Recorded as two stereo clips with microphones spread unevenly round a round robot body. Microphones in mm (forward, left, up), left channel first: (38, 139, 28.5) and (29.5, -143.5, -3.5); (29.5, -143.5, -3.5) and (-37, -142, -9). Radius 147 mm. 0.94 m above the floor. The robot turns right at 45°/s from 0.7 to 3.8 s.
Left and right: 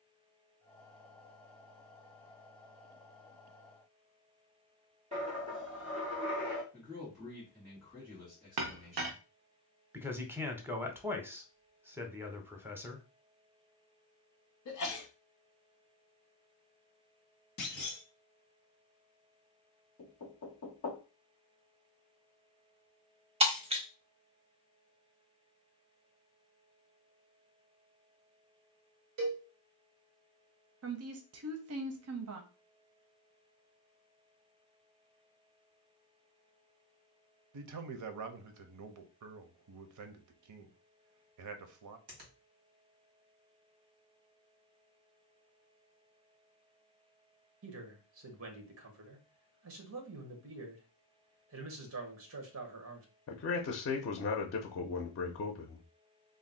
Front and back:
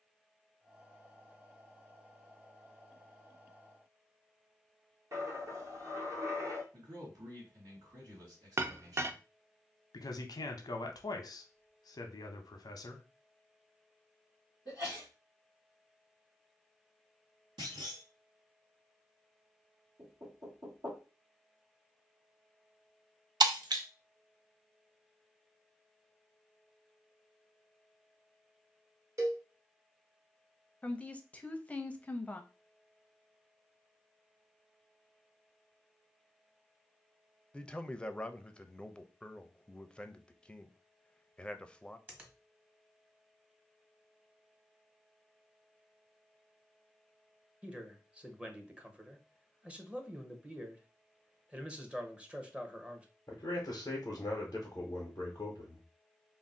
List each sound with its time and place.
5.1 s a dropped coin: 160° right, 1.3 m
6.7 s a man speaking: straight behind, 1.6 m
8.6 s a clink: 120° right, 0.5 m
9.9 s a man speaking: 15° right, 0.6 m
14.7 s a sneeze: 115° left, 1.3 m
17.6 s a clunk: 150° left, 0.7 m
20.0 s knocking: 125° left, 0.8 m
23.4 s breaking glass: 165° right, 0.6 m
29.2 s a cowbell: 140° right, 1.3 m
30.8 s a woman speaking: 75° right, 0.6 m
37.5 s a man speaking: 80° right, 0.6 m
42.1 s a finger snap: 125° right, 1.6 m
47.6 s a man speaking: 115° right, 0.8 m
53.3 s a man speaking: 60° left, 0.6 m